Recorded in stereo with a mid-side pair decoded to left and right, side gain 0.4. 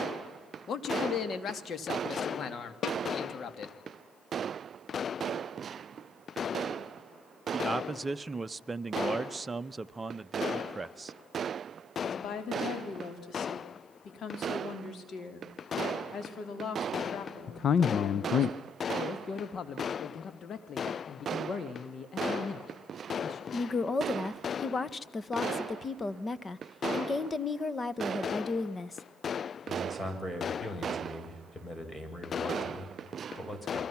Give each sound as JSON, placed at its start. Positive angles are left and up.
{"t": 0.7, "sound": "a man speaking", "azimuth_deg": 60, "distance_m": 2.5}
{"t": 2.8, "sound": "a snare drum", "azimuth_deg": 65, "distance_m": 1.6}
{"t": 7.5, "sound": "a man speaking", "azimuth_deg": -25, "distance_m": 0.9}
{"t": 12.0, "sound": "a woman speaking", "azimuth_deg": 65, "distance_m": 4.0}
{"t": 17.5, "sound": "a man speaking", "azimuth_deg": 60, "distance_m": 0.7}
{"t": 18.9, "sound": "a man speaking", "azimuth_deg": 60, "distance_m": 1.6}
{"t": 23.5, "sound": "a woman speaking", "azimuth_deg": 35, "distance_m": 1.4}
{"t": 29.7, "sound": "a man speaking", "azimuth_deg": 20, "distance_m": 7.5}